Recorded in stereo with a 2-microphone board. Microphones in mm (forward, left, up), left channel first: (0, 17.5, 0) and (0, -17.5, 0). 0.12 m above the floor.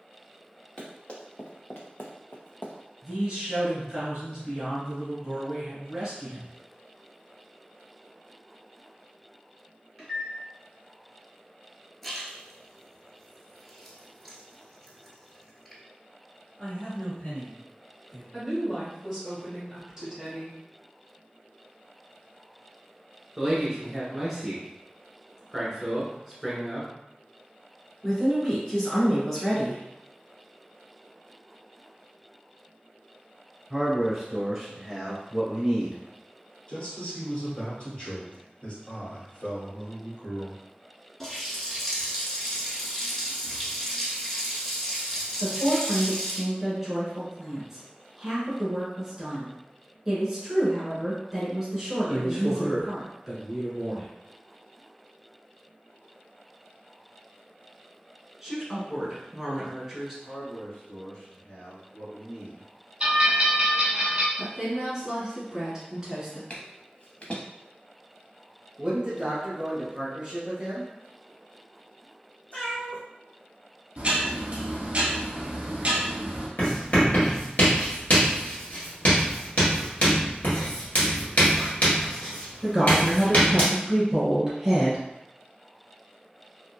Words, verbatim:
These shouting thousands beyond the little doorway had rescued him. I have no penny. A new life was opening up to Teddy. The lady can have my seat, cried Philip, springing up. Within a week, his army was ready. Hardware store should have what we need. Just as he was about to drink, his eye fell on a little girl. The four friends exchanged their joyful plans. Half of the work was done. It is true, however, that it was the shorter and easier part. That we are warning. Shoot upward, Norman Archers. Hardware stores should have what we need. A thin round slice of bread and toasted. Wouldn't the doctor go into partnership with him? The gardener had a perfectly bald head.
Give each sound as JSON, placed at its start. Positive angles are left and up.
{"t": 0.8, "sound": "running footsteps", "side_deg": 30, "distance_m": 1.2}
{"t": 3.0, "sound": "a man speaking", "side_deg": -10, "distance_m": 1.8}
{"t": 10.0, "sound": "a microwave", "side_deg": 0, "distance_m": 1.4}
{"t": 12.0, "sound": "a splash", "side_deg": 10, "distance_m": 0.7}
{"t": 16.6, "sound": "a man speaking", "side_deg": 40, "distance_m": 2.0}
{"t": 18.3, "sound": "a woman speaking", "side_deg": -5, "distance_m": 1.7}
{"t": 23.4, "sound": "a man speaking", "side_deg": -5, "distance_m": 1.1}
{"t": 28.0, "sound": "a woman speaking", "side_deg": 10, "distance_m": 1.3}
{"t": 33.7, "sound": "a man speaking", "side_deg": 0, "distance_m": 1.4}
{"t": 36.7, "sound": "a man speaking", "side_deg": 35, "distance_m": 1.7}
{"t": 41.2, "sound": "a running tap", "side_deg": 10, "distance_m": 0.8}
{"t": 45.4, "sound": "a woman speaking", "side_deg": -10, "distance_m": 1.1}
{"t": 52.1, "sound": "a man speaking", "side_deg": -5, "distance_m": 1.3}
{"t": 58.4, "sound": "a woman speaking", "side_deg": -10, "distance_m": 1.1}
{"t": 60.2, "sound": "a man speaking", "side_deg": 20, "distance_m": 1.7}
{"t": 63.0, "sound": "a bell", "side_deg": -35, "distance_m": 0.9}
{"t": 64.4, "sound": "a woman speaking", "side_deg": -20, "distance_m": 1.3}
{"t": 66.5, "sound": "footsteps", "side_deg": 40, "distance_m": 1.1}
{"t": 68.8, "sound": "a man speaking", "side_deg": -20, "distance_m": 1.1}
{"t": 72.5, "sound": "a cat meowing", "side_deg": 45, "distance_m": 1.4}
{"t": 74.0, "sound": "ticking", "side_deg": -40, "distance_m": 1.0}
{"t": 76.6, "sound": "writing", "side_deg": 45, "distance_m": 1.6}
{"t": 82.6, "sound": "a woman speaking", "side_deg": -15, "distance_m": 1.8}